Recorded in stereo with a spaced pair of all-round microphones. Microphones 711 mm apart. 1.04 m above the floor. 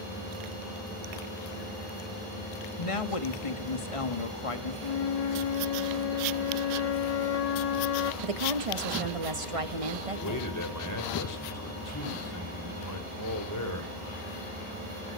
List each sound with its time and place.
2.8 s a woman speaking: 50° left (ahead or behind), 1.5 m
4.8 s a flute: 55° left (ahead or behind), 0.8 m
8.2 s a woman speaking: 50° right (ahead or behind), 1.5 m
10.1 s a man speaking: 25° left (ahead or behind), 3.5 m